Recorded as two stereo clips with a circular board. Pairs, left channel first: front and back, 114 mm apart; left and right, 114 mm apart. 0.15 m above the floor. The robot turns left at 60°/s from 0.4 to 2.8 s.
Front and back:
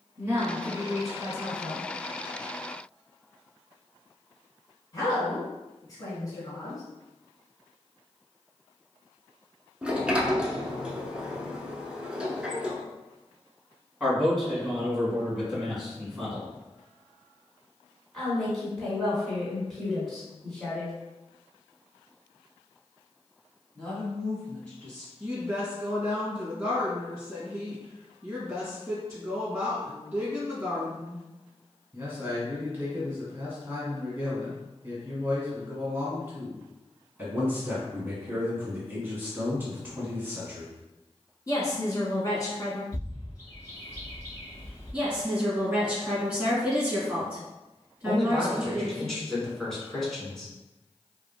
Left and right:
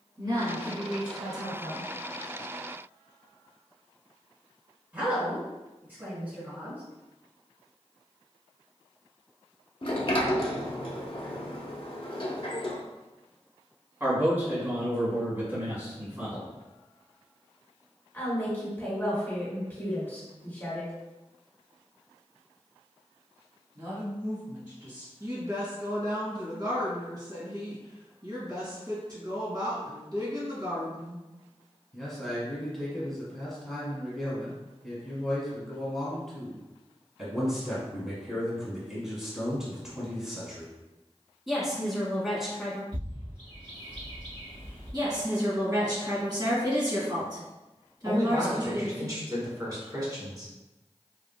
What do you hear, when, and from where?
0.2 s a woman speaking: 120° right, 1.2 m; by 1.9 s 150° left, 1.2 m
4.9 s a woman speaking: 30° right, 1.7 m
9.8 s a sliding door: 100° left, 0.5 m
14.0 s a man speaking: 90° right, 1.5 m
18.1 s a woman speaking: 75° left, 1.4 m
23.8 s a woman speaking: 75° right, 1.6 m
25.2 s a woman speaking: 110° right, 1.8 m
31.9 s a man speaking: 170° left, 1.1 m
37.2 s a man speaking: 170° right, 1.2 m
41.5 s a woman speaking: 5° right, 1.1 m
42.9 s a bird: 55° right, 0.9 m
44.9 s a woman speaking: 105° right, 1.7 m
48.0 s a man speaking: 85° right, 1.2 m